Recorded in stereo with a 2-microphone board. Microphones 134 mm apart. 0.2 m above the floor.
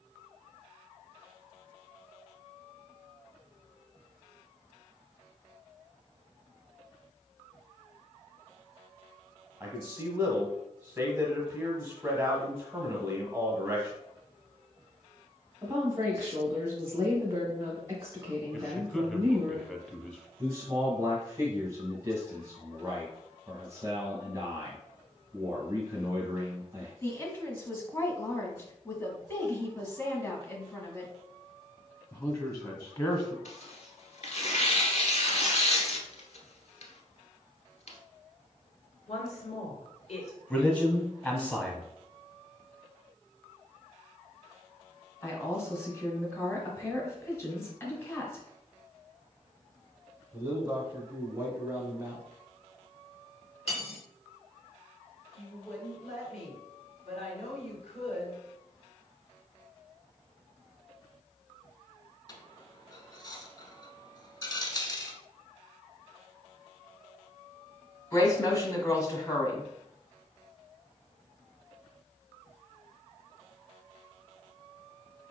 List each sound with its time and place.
9.6 s a man speaking: 20° right (ahead or behind), 1.0 m
15.6 s a woman speaking: 20° right (ahead or behind), 1.1 m
18.5 s a man speaking: 10° left (ahead or behind), 1.2 m
20.4 s a man speaking: 20° right (ahead or behind), 1.4 m
27.0 s a woman speaking: 20° left (ahead or behind), 1.2 m
32.1 s a man speaking: 20° left (ahead or behind), 1.3 m
33.5 s tearing paper: 55° left (ahead or behind), 1.0 m
39.1 s a woman speaking: 55° left (ahead or behind), 2 m
40.5 s a man speaking: 10° left (ahead or behind), 1.2 m
45.2 s a woman speaking: 20° left (ahead or behind), 1.5 m
50.3 s a man speaking: 20° right (ahead or behind), 1.0 m
53.7 s cutlery clinking: 50° left (ahead or behind), 1.4 m
55.4 s a woman speaking: 50° left (ahead or behind), 2.5 m
62.3 s a dropped coin: 30° left (ahead or behind), 0.8 m
68.1 s a woman speaking: 25° left (ahead or behind), 1.2 m